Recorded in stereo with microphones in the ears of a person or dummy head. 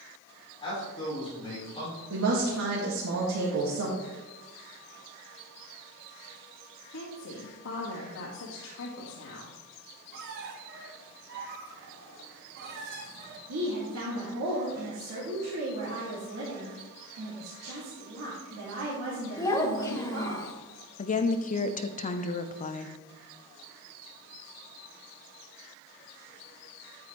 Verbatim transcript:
We must find a small table somewhere. Fancy bother about such trifles now. He had found a hole in a certain tree where I was living, and it was just luck that I wasn't at home at all. Again, the curate took time to reply.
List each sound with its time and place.
0.6 s a man speaking: 25° left (ahead or behind), 4.5 m
2.1 s a woman speaking: 85° right, 1.9 m
6.9 s a woman speaking: 80° left, 1.7 m
10.1 s a squeak: 60° right (ahead or behind), 1.4 m
13.5 s a woman speaking: 80° right, 2.5 m
19.4 s a child speaking: 20° left (ahead or behind), 1.0 m
21.0 s a woman speaking: 40° left (ahead or behind), 0.7 m